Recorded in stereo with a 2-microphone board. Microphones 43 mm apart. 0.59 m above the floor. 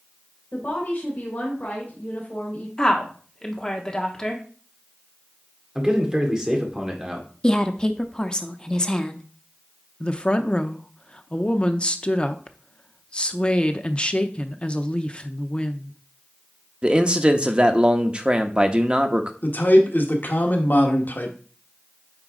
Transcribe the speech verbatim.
The body should be one bright, uniform... E- How? Inquired the doctor. I'm getting fairly safe upon it now. He had a paper parcel in his hand. In the front row, a woman stood up, swayed and shaken as a leaf in the wind. The incidents of that long tramp I do not recall. The type is the common modern type.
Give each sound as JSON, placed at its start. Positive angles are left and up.
{"t": 0.5, "sound": "a woman speaking", "side_deg": 35, "distance_m": 3.0}
{"t": 2.8, "sound": "a woman speaking", "side_deg": 15, "distance_m": 1.4}
{"t": 5.8, "sound": "a man speaking", "side_deg": -15, "distance_m": 1.7}
{"t": 7.4, "sound": "a woman speaking", "side_deg": 20, "distance_m": 0.7}
{"t": 10.0, "sound": "a woman speaking", "side_deg": 25, "distance_m": 0.6}
{"t": 16.8, "sound": "a man speaking", "side_deg": -25, "distance_m": 0.8}
{"t": 19.4, "sound": "a man speaking", "side_deg": 50, "distance_m": 1.3}